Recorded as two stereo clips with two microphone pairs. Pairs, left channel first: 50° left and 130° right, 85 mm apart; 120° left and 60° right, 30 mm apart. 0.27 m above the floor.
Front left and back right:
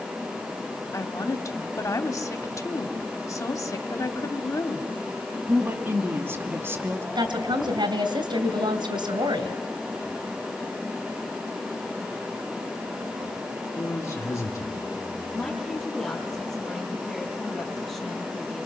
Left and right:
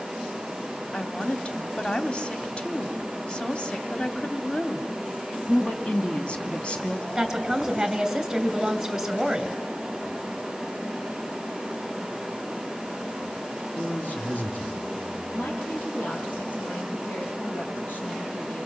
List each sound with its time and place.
0.9 s a woman speaking: 75° left, 1.7 m
5.5 s a woman speaking: 170° left, 2.5 m
7.2 s a woman speaking: 140° right, 2.5 m
13.8 s a man speaking: 100° left, 3.5 m
15.3 s a woman speaking: 135° left, 6.5 m